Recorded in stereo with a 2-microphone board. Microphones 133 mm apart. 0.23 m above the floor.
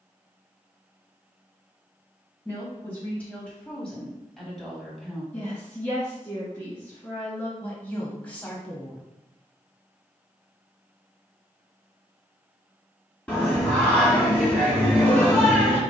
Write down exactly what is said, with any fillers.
Milk was retailed frozen at a dollar a pound. Yes, yes, dear beast, for I love what yolks are for.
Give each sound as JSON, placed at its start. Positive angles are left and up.
{"t": 2.5, "sound": "a woman speaking", "side_deg": 15, "distance_m": 1.5}
{"t": 5.3, "sound": "a woman speaking", "side_deg": 10, "distance_m": 1.9}
{"t": 7.6, "sound": "a woman speaking", "side_deg": 10, "distance_m": 1.1}
{"t": 13.3, "sound": "singing", "side_deg": 10, "distance_m": 1.8}